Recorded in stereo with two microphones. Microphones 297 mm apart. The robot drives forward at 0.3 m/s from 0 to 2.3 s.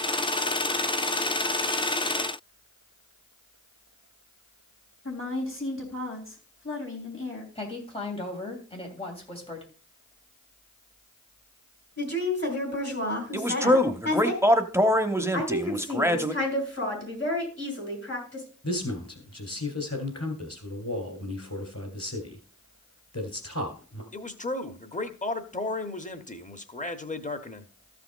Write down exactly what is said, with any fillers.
Her mind seemed to pause, fluttering in air. Peggy climbed over and at once whispered, "The dreams of your bourgeois." It was true. The great auditorium was empty and was gradually... I think kind of fraud to be very easily practiced. This mountain Josephus had encompassed with a wall when he fortified the city. That its top... It was true. The great auditorium was empty and was gradually darkening.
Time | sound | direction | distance
5.0 | a woman speaking | 45° left (ahead or behind) | 4 m
7.5 | a woman speaking | 20° left (ahead or behind) | 3 m
12.0 | a woman speaking | 55° left (ahead or behind) | 2.5 m
13.3 | a man speaking | 10° right (ahead or behind) | 0.7 m
15.3 | a woman speaking | 40° left (ahead or behind) | 5.5 m
18.6 | a man speaking | 60° left (ahead or behind) | 2.5 m
24.1 | a man speaking | 25° left (ahead or behind) | 0.9 m